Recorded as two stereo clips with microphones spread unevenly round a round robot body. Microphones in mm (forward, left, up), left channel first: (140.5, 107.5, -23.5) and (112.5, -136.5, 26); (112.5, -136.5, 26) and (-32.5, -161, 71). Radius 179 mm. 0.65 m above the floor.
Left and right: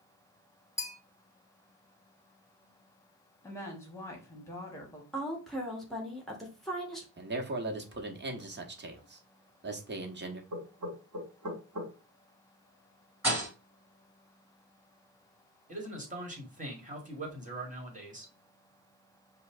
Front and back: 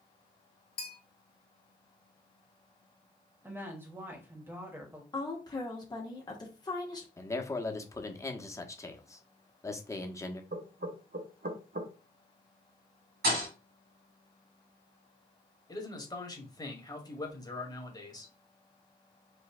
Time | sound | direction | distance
0.8 | a bell | 5° left | 2.0 m
3.4 | a woman speaking | 90° left | 1.2 m
5.1 | a woman speaking | 5° left | 1.2 m
7.2 | a man speaking | 45° right | 1.2 m
10.5 | knocking | 140° right | 1.1 m
13.2 | a thud | straight behind | 2.5 m
15.7 | a man speaking | 35° right | 1.9 m